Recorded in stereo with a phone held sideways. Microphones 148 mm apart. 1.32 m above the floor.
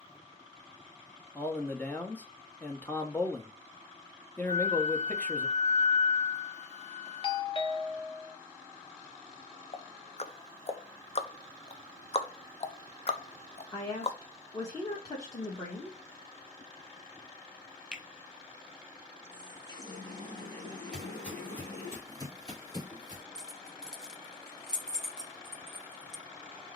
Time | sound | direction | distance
1.4 | a man speaking | 10° left (ahead or behind) | 0.9 m
4.5 | a flute | 60° left (ahead or behind) | 0.5 m
7.2 | a doorbell | 35° left (ahead or behind) | 0.6 m
9.7 | ticking | 45° left (ahead or behind) | 0.5 m
13.7 | a woman speaking | 25° left (ahead or behind) | 1.1 m
17.9 | a finger snap | 5° right (ahead or behind) | 0.6 m
19.3 | a running tap | 25° left (ahead or behind) | 1.4 m
20.9 | footsteps | 5° left (ahead or behind) | 1.5 m
23.4 | keys jangling | 5° right (ahead or behind) | 0.7 m